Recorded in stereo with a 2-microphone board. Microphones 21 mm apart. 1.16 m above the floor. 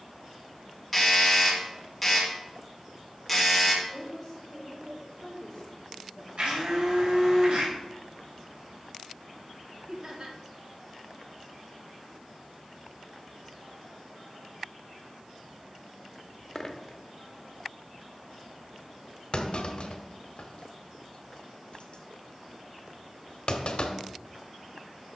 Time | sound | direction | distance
0.9 | a doorbell | 5° left (ahead or behind) | 2.5 m
3.9 | a woman speaking | 10° left (ahead or behind) | 3.5 m
6.4 | a blender | 65° right (ahead or behind) | 3.5 m
9.9 | laughter | 40° right (ahead or behind) | 2 m
16.6 | a dropped coin | 20° left (ahead or behind) | 0.7 m
19.3 | a clunk | 50° left (ahead or behind) | 1.1 m